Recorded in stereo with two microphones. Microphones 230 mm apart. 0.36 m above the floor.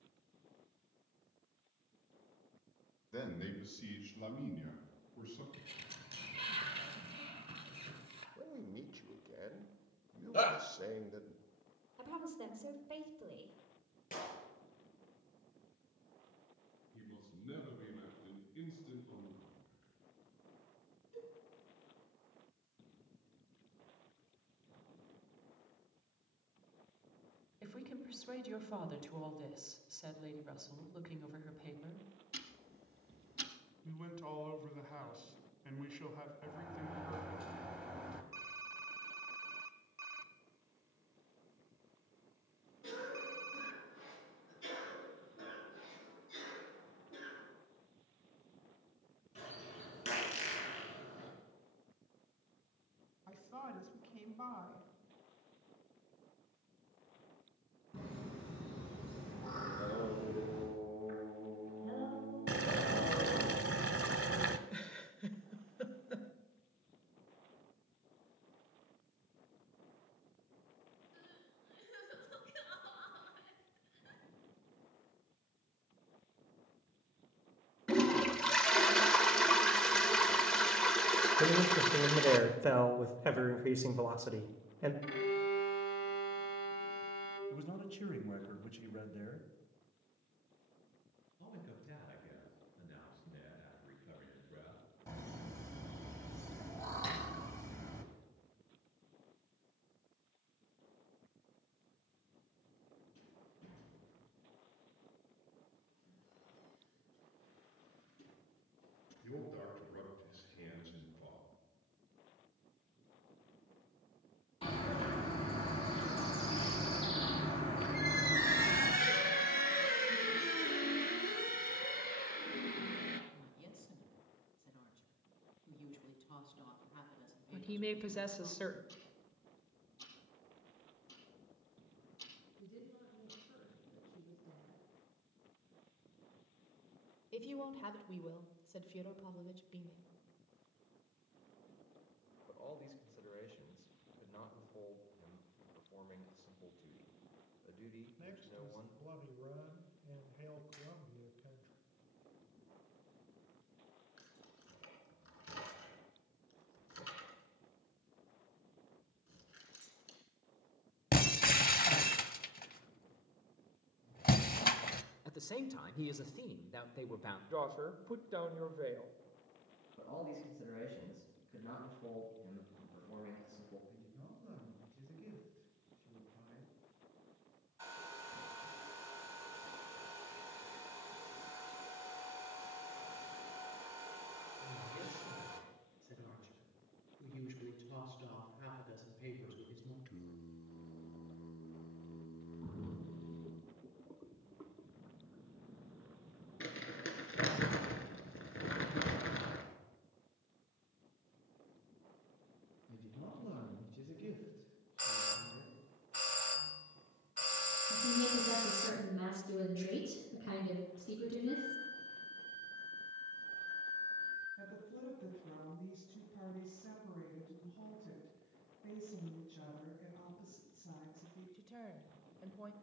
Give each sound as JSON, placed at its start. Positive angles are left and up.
{"t": 3.1, "sound": "a man speaking", "side_deg": 15, "distance_m": 1.7}
{"t": 5.5, "sound": "a sliding door", "side_deg": -25, "distance_m": 1.3}
{"t": 8.4, "sound": "a man speaking", "side_deg": -15, "distance_m": 1.0}
{"t": 10.3, "sound": "a shout", "side_deg": 35, "distance_m": 1.3}
{"t": 12.0, "sound": "a woman speaking", "side_deg": -25, "distance_m": 1.7}
{"t": 14.1, "sound": "a clap", "side_deg": 35, "distance_m": 5.5}
{"t": 16.9, "sound": "a man speaking", "side_deg": 70, "distance_m": 3.0}
{"t": 21.1, "sound": "a cowbell", "side_deg": 30, "distance_m": 3.5}
{"t": 27.6, "sound": "a woman speaking", "side_deg": -5, "distance_m": 2.0}
{"t": 32.3, "sound": "ticking", "side_deg": -45, "distance_m": 1.0}
{"t": 33.8, "sound": "a man speaking", "side_deg": -5, "distance_m": 2.0}
{"t": 36.4, "sound": "a sliding door", "side_deg": -5, "distance_m": 1.6}
{"t": 38.3, "sound": "typing on a keyboard", "side_deg": -15, "distance_m": 0.6}
{"t": 42.8, "sound": "a cough", "side_deg": 65, "distance_m": 4.5}
{"t": 49.4, "sound": "a bird", "side_deg": 30, "distance_m": 5.0}
{"t": 53.3, "sound": "a woman speaking", "side_deg": -5, "distance_m": 2.5}
{"t": 57.9, "sound": "laughter", "side_deg": 25, "distance_m": 3.5}
{"t": 59.7, "sound": "singing", "side_deg": 40, "distance_m": 3.5}
{"t": 62.5, "sound": "boiling", "side_deg": -75, "distance_m": 1.0}
{"t": 64.7, "sound": "a giggle", "side_deg": 5, "distance_m": 1.0}
{"t": 71.1, "sound": "crying", "side_deg": 60, "distance_m": 2.5}
{"t": 77.9, "sound": "a toilet flushing", "side_deg": 5, "distance_m": 1.2}
{"t": 81.4, "sound": "a man speaking", "side_deg": -10, "distance_m": 1.0}
{"t": 85.0, "sound": "a violin", "side_deg": 55, "distance_m": 1.7}
{"t": 87.5, "sound": "a man speaking", "side_deg": 30, "distance_m": 1.6}
{"t": 91.4, "sound": "a man speaking", "side_deg": 45, "distance_m": 5.0}
{"t": 95.1, "sound": "laughter", "side_deg": 10, "distance_m": 2.5}
{"t": 97.0, "sound": "tapping", "side_deg": 20, "distance_m": 9.0}
{"t": 103.2, "sound": "a rattle", "side_deg": 80, "distance_m": 7.0}
{"t": 109.2, "sound": "a man speaking", "side_deg": 80, "distance_m": 7.0}
{"t": 114.6, "sound": "a bird", "side_deg": 25, "distance_m": 5.0}
{"t": 117.9, "sound": "a squeak", "side_deg": 40, "distance_m": 1.4}
{"t": 123.3, "sound": "a woman speaking", "side_deg": 25, "distance_m": 3.0}
{"t": 127.5, "sound": "a woman speaking", "side_deg": 5, "distance_m": 1.3}
{"t": 128.9, "sound": "ticking", "side_deg": 15, "distance_m": 4.0}
{"t": 132.6, "sound": "a woman speaking", "side_deg": 65, "distance_m": 3.5}
{"t": 137.3, "sound": "a woman speaking", "side_deg": 25, "distance_m": 1.2}
{"t": 142.5, "sound": "a man speaking", "side_deg": 30, "distance_m": 1.5}
{"t": 148.2, "sound": "a man speaking", "side_deg": -35, "distance_m": 1.7}
{"t": 150.7, "sound": "a pop", "side_deg": 45, "distance_m": 6.0}
{"t": 154.2, "sound": "keys jangling", "side_deg": 75, "distance_m": 2.5}
{"t": 161.1, "sound": "breaking glass", "side_deg": 40, "distance_m": 0.6}
{"t": 165.2, "sound": "a man speaking", "side_deg": 15, "distance_m": 0.8}
{"t": 167.5, "sound": "a woman speaking", "side_deg": -20, "distance_m": 0.9}
{"t": 170.0, "sound": "a man speaking", "side_deg": 30, "distance_m": 3.0}
{"t": 173.9, "sound": "a woman speaking", "side_deg": -10, "distance_m": 5.5}
{"t": 177.8, "sound": "a hair dryer", "side_deg": -15, "distance_m": 2.5}
{"t": 184.6, "sound": "a woman speaking", "side_deg": 60, "distance_m": 7.5}
{"t": 190.1, "sound": "singing", "side_deg": 75, "distance_m": 1.0}
{"t": 192.6, "sound": "a splash", "side_deg": -5, "distance_m": 1.0}
{"t": 196.6, "sound": "crumpling", "side_deg": 65, "distance_m": 1.8}
{"t": 202.9, "sound": "a woman speaking", "side_deg": 65, "distance_m": 6.5}
{"t": 205.0, "sound": "a doorbell", "side_deg": -35, "distance_m": 1.6}
{"t": 207.9, "sound": "a woman speaking", "side_deg": 70, "distance_m": 3.5}
{"t": 211.5, "sound": "a flute", "side_deg": 20, "distance_m": 4.0}
{"t": 214.6, "sound": "a woman speaking", "side_deg": 55, "distance_m": 3.0}
{"t": 221.5, "sound": "a woman speaking", "side_deg": 0, "distance_m": 1.0}